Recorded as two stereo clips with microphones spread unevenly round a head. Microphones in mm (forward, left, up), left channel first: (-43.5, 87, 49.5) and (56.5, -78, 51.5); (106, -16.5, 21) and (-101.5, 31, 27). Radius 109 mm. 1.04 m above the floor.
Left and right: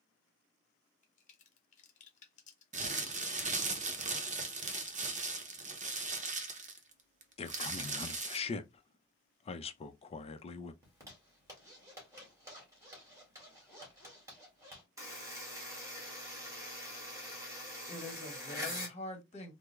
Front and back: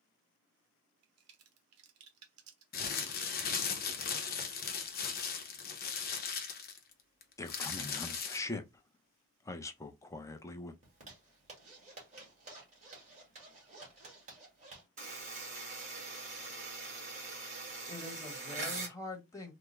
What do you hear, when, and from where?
1.0 s a crack: 175° left, 0.9 m
2.7 s crumpling: 25° right, 0.8 m
7.4 s a man speaking: 65° left, 0.5 m
10.8 s a zipper: 135° right, 1.8 m
15.0 s a buzzer: 135° right, 1.5 m
17.9 s a woman speaking: 65° left, 1.3 m